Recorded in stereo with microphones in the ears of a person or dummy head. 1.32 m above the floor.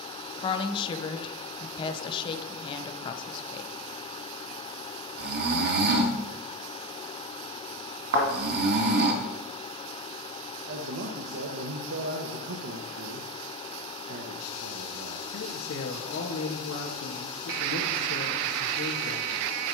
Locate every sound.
0.4 s a woman speaking: 30° left (ahead or behind), 0.8 m
5.2 s snoring: 55° right (ahead or behind), 1.1 m
8.1 s a thud: 60° right (ahead or behind), 2 m
10.7 s a man speaking: 80° right, 1.1 m
15.3 s a man speaking: 80° left, 2.5 m